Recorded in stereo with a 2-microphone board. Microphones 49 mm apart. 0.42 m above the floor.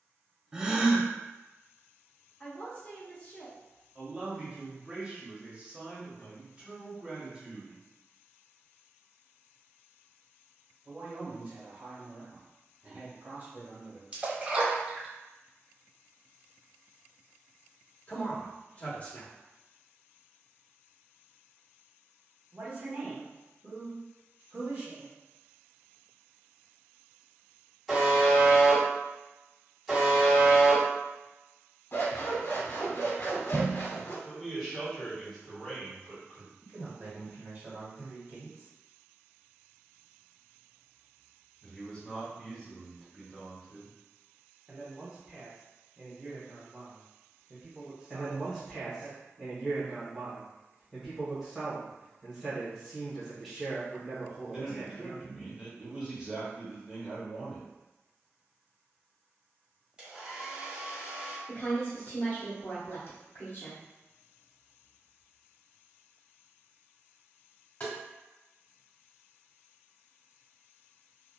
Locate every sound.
0.5 s a gasp: 15° right (ahead or behind), 0.5 m
2.4 s a woman speaking: 30° left (ahead or behind), 1.0 m
4.0 s a man speaking: 20° right (ahead or behind), 1.3 m
10.8 s a man speaking: 30° right (ahead or behind), 1.2 m
14.1 s a splash: 25° right (ahead or behind), 0.8 m
18.1 s a man speaking: 30° left (ahead or behind), 1.0 m
22.5 s a woman speaking: 20° right (ahead or behind), 1.1 m
27.9 s a buzzer: centre (ahead or behind), 1.4 m
31.9 s scissors: 55° left (ahead or behind), 1.0 m
34.2 s a man speaking: 5° right (ahead or behind), 1.4 m
36.6 s a man speaking: 45° right (ahead or behind), 1.7 m
41.6 s a man speaking: 10° left (ahead or behind), 1.7 m
44.7 s a man speaking: 20° right (ahead or behind), 0.7 m
48.1 s a man speaking: centre (ahead or behind), 1.2 m
54.5 s a man speaking: 15° right (ahead or behind), 1.2 m
60.0 s a hair dryer: 20° right (ahead or behind), 0.8 m
61.5 s a woman speaking: 40° left (ahead or behind), 1.0 m
67.8 s tapping: 30° left (ahead or behind), 1.3 m